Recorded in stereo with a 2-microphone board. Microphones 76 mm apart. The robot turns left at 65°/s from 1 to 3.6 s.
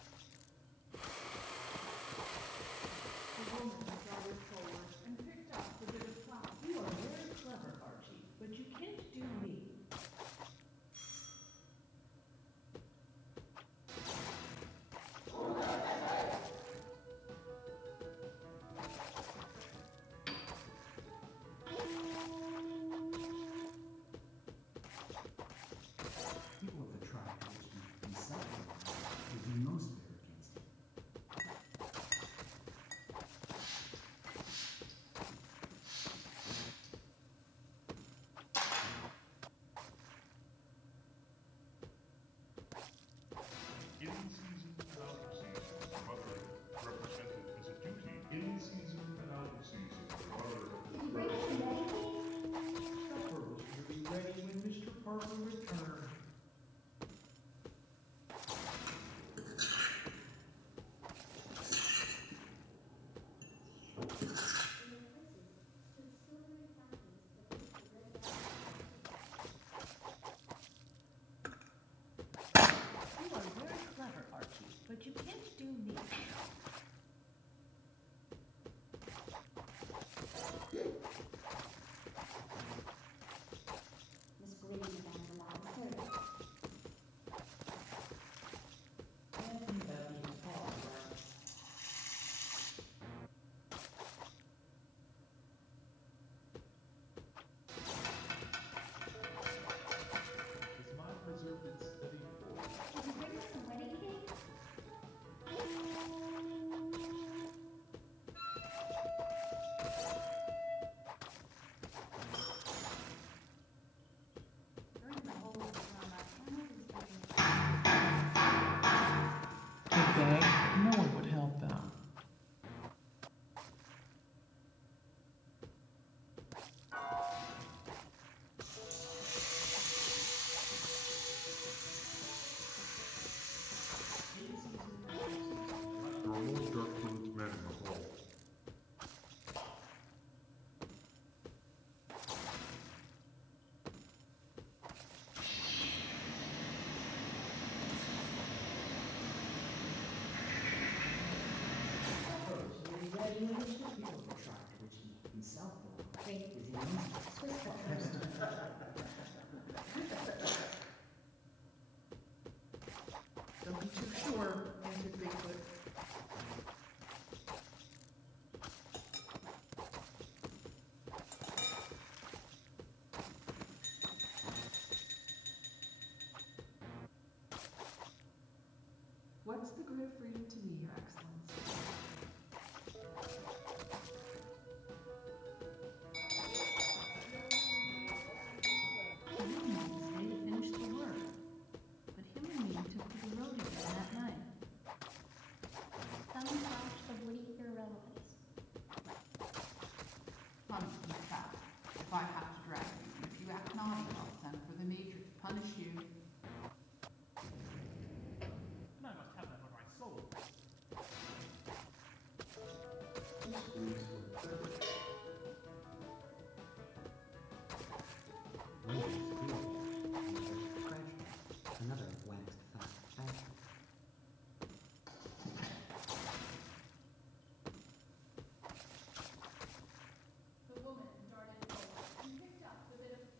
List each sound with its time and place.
3.4 s a woman speaking: 60° right (ahead or behind), 4.5 m; by 6.5 s 45° right (ahead or behind), 4.5 m
6.6 s a woman speaking: 25° left (ahead or behind), 4.5 m
10.9 s a doorbell: 15° left (ahead or behind), 8 m
15.3 s a shout: 70° left (ahead or behind), 4 m
20.3 s a piano: 10° left (ahead or behind), 1.7 m
26.6 s a man speaking: 40° left (ahead or behind), 2 m
31.4 s a clink: 40° left (ahead or behind), 0.7 m
33.5 s a hiss: 75° right (ahead or behind), 5 m
38.5 s a camera shutter: 30° left (ahead or behind), 3 m
44.0 s a man speaking: 20° right (ahead or behind), 1.8 m
48.3 s a man speaking: 60° right (ahead or behind), 3.5 m
50.9 s a woman speaking: 45° right (ahead or behind), 4.5 m
53.1 s a man speaking: 30° left (ahead or behind), 4.5 m
58.9 s cutlery clinking: 60° right (ahead or behind), 1.4 m
64.8 s a woman speaking: 40° left (ahead or behind), 8 m
71.5 s crushing: 35° right (ahead or behind), 0.5 m
73.2 s a woman speaking: 20° right (ahead or behind), 1.1 m
76.1 s whispering: 20° left (ahead or behind), 1.0 m
80.7 s a whoosh: 10° left (ahead or behind), 1.0 m
84.4 s a woman speaking: 75° left (ahead or behind), 5 m
86.1 s a piano: 70° right (ahead or behind), 3 m
89.4 s a man speaking: centre (ahead or behind), 4.5 m
91.2 s a running tap: 35° left (ahead or behind), 1.0 m
98.0 s ticking: 50° right (ahead or behind), 1.7 m
100.8 s a man speaking: 50° left (ahead or behind), 2.5 m
102.9 s a woman speaking: 25° left (ahead or behind), 3 m
108.3 s a flute: 20° left (ahead or behind), 3 m
112.3 s breaking glass: 70° left (ahead or behind), 5.5 m
115.0 s a woman speaking: 20° left (ahead or behind), 1.6 m
117.4 s hammering: 60° left (ahead or behind), 1.6 m
120.0 s a woman speaking: 5° right (ahead or behind), 1.0 m
126.9 s a piano: 20° right (ahead or behind), 3.5 m
128.6 s a running tap: 55° right (ahead or behind), 4.5 m
134.3 s a man speaking: 60° left (ahead or behind), 4.5 m
136.2 s a man speaking: centre (ahead or behind), 1.9 m
139.6 s a clap: 60° left (ahead or behind), 3.5 m
145.3 s a bird: 40° left (ahead or behind), 7 m
152.3 s a man speaking: 30° left (ahead or behind), 7 m
154.0 s a man speaking: 45° right (ahead or behind), 4.5 m
156.2 s a woman speaking: 10° left (ahead or behind), 3 m
157.7 s laughter: 65° left (ahead or behind), 2.5 m
160.4 s crumpling: 70° left (ahead or behind), 1.0 m
163.6 s a woman speaking: 15° right (ahead or behind), 2.5 m
168.9 s a clink: 40° left (ahead or behind), 0.9 m
173.8 s tapping: 35° left (ahead or behind), 2.5 m
179.4 s a woman speaking: 60° right (ahead or behind), 2.5 m
186.1 s a bell: 10° left (ahead or behind), 0.6 m
189.4 s a woman speaking: 30° right (ahead or behind), 1.4 m
196.3 s a woman speaking: 15° right (ahead or behind), 1.2 m
200.7 s a woman speaking: 45° left (ahead or behind), 1.9 m
207.4 s a buzzer: 10° left (ahead or behind), 0.9 m
209.0 s a man speaking: 20° left (ahead or behind), 1.1 m
213.4 s a man speaking: 45° right (ahead or behind), 7.5 m
214.8 s a bell: 70° left (ahead or behind), 6 m
218.8 s a man speaking: 45° left (ahead or behind), 1.8 m
225.1 s writing: 50° left (ahead or behind), 3 m
230.7 s a woman speaking: 50° right (ahead or behind), 5.5 m